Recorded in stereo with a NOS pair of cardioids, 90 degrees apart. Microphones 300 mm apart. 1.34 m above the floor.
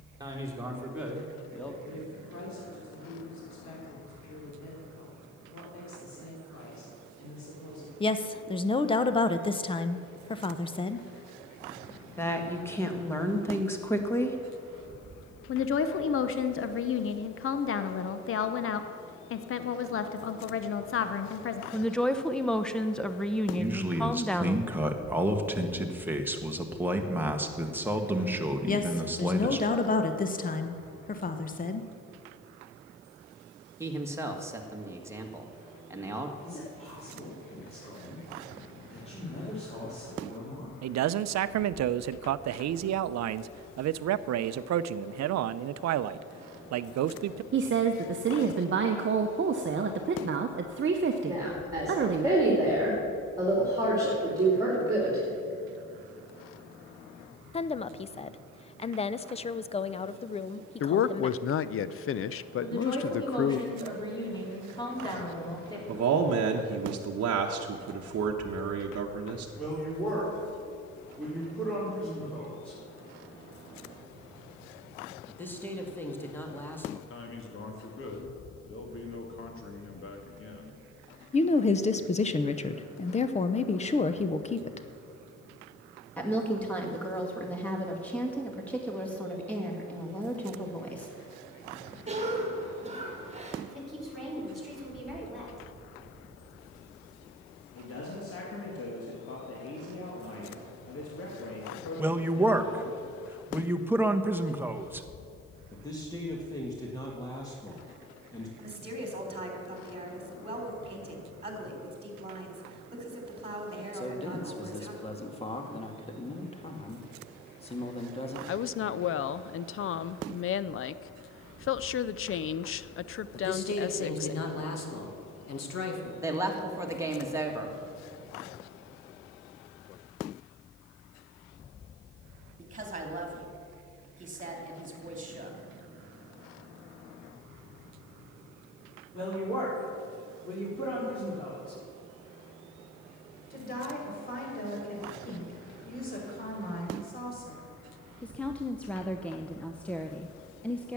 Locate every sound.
0.2 s a man speaking: 10° right, 3 m; by 1.7 s 5° left, 2 m
1.8 s a woman speaking: 65° left, 3.5 m
8.0 s a woman speaking: 15° left, 0.8 m
12.2 s a woman speaking: 10° left, 1.9 m
15.5 s a woman speaking: 45° left, 0.8 m
21.7 s a woman speaking: 5° left, 0.8 m
23.6 s a man speaking: 5° right, 1.3 m
28.7 s a woman speaking: 30° left, 1.0 m
33.8 s a man speaking: 10° right, 1.8 m
36.4 s a man speaking: 20° left, 3.5 m
40.8 s a man speaking: 65° right, 0.6 m
47.5 s a woman speaking: 40° right, 0.8 m
51.3 s a woman speaking: 10° right, 3 m
57.5 s a woman speaking: 20° left, 0.6 m
60.8 s a man speaking: 50° left, 0.6 m
62.6 s a woman speaking: 15° left, 4 m
65.9 s a man speaking: 60° right, 1.0 m
69.6 s a woman speaking: 5° left, 4.5 m
75.3 s a man speaking: 5° left, 1.9 m
77.1 s a man speaking: 45° left, 2.5 m
81.3 s a woman speaking: 25° left, 0.8 m
86.2 s a woman speaking: 5° left, 2.5 m
92.1 s a cough: 25° right, 2 m
93.7 s a woman speaking: straight ahead, 5 m
97.7 s a man speaking: 50° left, 2.5 m
102.0 s a woman speaking: 5° right, 1.1 m
105.7 s a man speaking: 10° left, 1.7 m
108.6 s a woman speaking: 20° right, 4 m
113.9 s a man speaking: 20° left, 2 m
118.5 s a woman speaking: 45° left, 0.6 m
123.3 s a man speaking: 65° left, 2 m
126.2 s a woman speaking: 10° right, 2 m
132.6 s a woman speaking: 25° right, 3 m
139.1 s a woman speaking: 20° left, 4.5 m
143.5 s a woman speaking: 30° left, 5 m
148.2 s a woman speaking: 5° left, 0.7 m